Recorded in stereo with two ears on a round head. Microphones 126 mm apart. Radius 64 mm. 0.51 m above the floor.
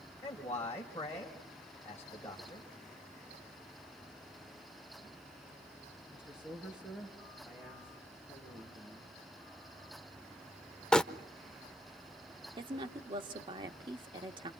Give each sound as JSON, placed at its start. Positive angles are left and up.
{"t": 0.2, "sound": "a man speaking", "side_deg": 20, "distance_m": 3.5}
{"t": 6.1, "sound": "a man speaking", "side_deg": -5, "distance_m": 9.5}
{"t": 10.9, "sound": "crumpling", "side_deg": 5, "distance_m": 0.7}
{"t": 12.6, "sound": "a woman speaking", "side_deg": -35, "distance_m": 1.5}